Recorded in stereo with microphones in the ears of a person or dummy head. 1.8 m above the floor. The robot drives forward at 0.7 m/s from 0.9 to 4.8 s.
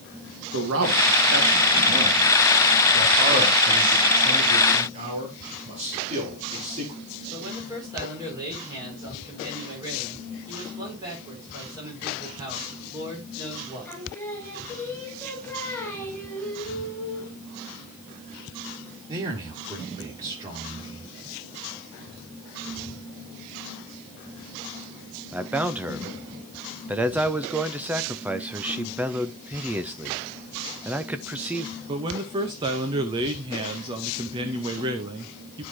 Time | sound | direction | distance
0.5 | a man speaking | 75° right (ahead or behind) | 2.0 m
7.3 | a man speaking | 20° right (ahead or behind) | 5.5 m
13.8 | singing | 10° left (ahead or behind) | 1.9 m
19.1 | a man speaking | 30° right (ahead or behind) | 1.8 m
25.3 | a man speaking | 5° right (ahead or behind) | 0.6 m
31.9 | a man speaking | 25° right (ahead or behind) | 0.8 m